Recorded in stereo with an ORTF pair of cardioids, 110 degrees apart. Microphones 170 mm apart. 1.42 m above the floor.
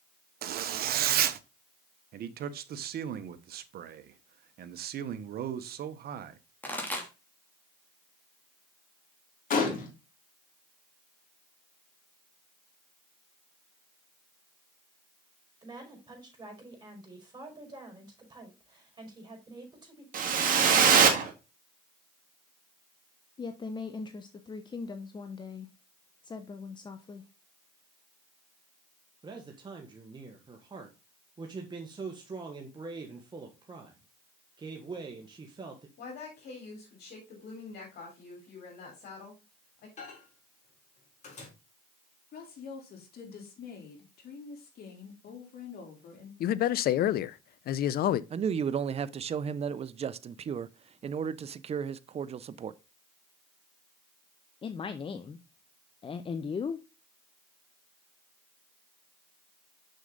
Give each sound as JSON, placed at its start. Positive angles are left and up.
{"t": 0.4, "sound": "a zipper", "azimuth_deg": -60, "distance_m": 0.8}
{"t": 2.1, "sound": "a man speaking", "azimuth_deg": -60, "distance_m": 1.1}
{"t": 6.6, "sound": "a pop", "azimuth_deg": 10, "distance_m": 3.0}
{"t": 9.5, "sound": "a gunshot", "azimuth_deg": 45, "distance_m": 2.5}
{"t": 15.6, "sound": "a woman speaking", "azimuth_deg": -25, "distance_m": 5.0}
{"t": 20.1, "sound": "a whoosh", "azimuth_deg": -50, "distance_m": 2.0}
{"t": 23.4, "sound": "a woman speaking", "azimuth_deg": 25, "distance_m": 0.8}
{"t": 29.2, "sound": "a man speaking", "azimuth_deg": -25, "distance_m": 1.4}
{"t": 36.0, "sound": "a woman speaking", "azimuth_deg": 60, "distance_m": 4.0}
{"t": 40.0, "sound": "a microwave", "azimuth_deg": 40, "distance_m": 4.5}
{"t": 42.3, "sound": "a woman speaking", "azimuth_deg": 55, "distance_m": 3.5}
{"t": 46.4, "sound": "a man speaking", "azimuth_deg": 60, "distance_m": 0.6}
{"t": 48.3, "sound": "a man speaking", "azimuth_deg": -35, "distance_m": 0.6}
{"t": 54.6, "sound": "a man speaking", "azimuth_deg": 30, "distance_m": 0.6}